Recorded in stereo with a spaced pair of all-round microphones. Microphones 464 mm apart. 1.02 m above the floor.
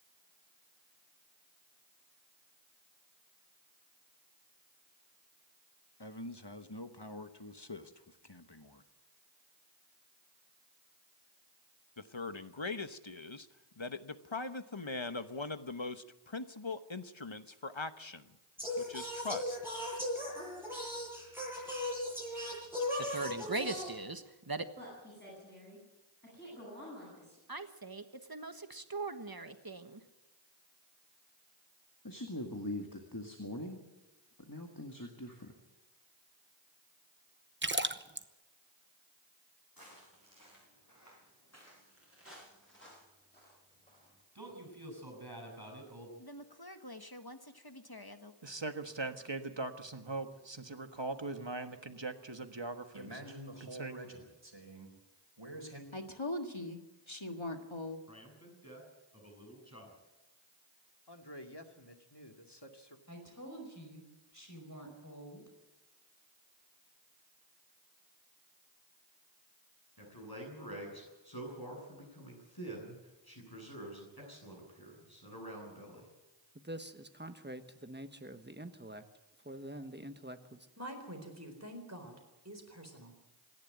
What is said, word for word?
Evans has no power to assist with camping work. The third and greatest is that it depriveth a man of one of the most principal instruments for action, which is trust. The third and greatest is that it... But, he said to Mary, I can't go on like this. I say it's the most extraordinary thing. I shouldn't have believed it this morning, but now things are different. Don't you feel so bad about it, old... The McClure Glacier, once a tributary of the... The circumstance gave the doctor some hope, since it recalled to his mind the conjectures of geographers. Imagine the whole regiment saying, where's Henry? I told you she weren't old. Triumphant death of a little child. Andrei Yefimich knew that such... I told you she weren't old. After laying her eggs, so far from becoming thin, she preserves excellent appearance and a round belly. But this is contrary to the nature of the intellect, for then the intellect would... My point of view, thank God, is personal.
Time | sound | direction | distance
6.0 | a man speaking | 60° left (ahead or behind) | 1.3 m
12.0 | a man speaking | 75° left (ahead or behind) | 1.1 m
18.6 | singing | 5° right (ahead or behind) | 10 m
23.0 | a man speaking | 50° right (ahead or behind) | 1.3 m
24.8 | a woman speaking | 20° left (ahead or behind) | 10 m
27.5 | a woman speaking | 50° right (ahead or behind) | 1.4 m
32.0 | a man speaking | 45° left (ahead or behind) | 2.0 m
37.6 | a splash | 25° right (ahead or behind) | 0.9 m
39.8 | footsteps | 45° left (ahead or behind) | 8.5 m
44.4 | a man speaking | 50° right (ahead or behind) | 9 m
46.2 | a woman speaking | 50° left (ahead or behind) | 1.5 m
48.4 | a man speaking | 65° right (ahead or behind) | 1.6 m
52.9 | a man speaking | 65° right (ahead or behind) | 4.5 m
55.9 | a woman speaking | 80° left | 1.8 m
58.1 | a man speaking | 35° left (ahead or behind) | 7 m
61.1 | a man speaking | 60° left (ahead or behind) | 2 m
63.1 | a woman speaking | 40° left (ahead or behind) | 5 m
70.0 | a man speaking | 50° left (ahead or behind) | 10 m
76.5 | a man speaking | 20° right (ahead or behind) | 1.3 m
80.8 | a woman speaking | 35° right (ahead or behind) | 4 m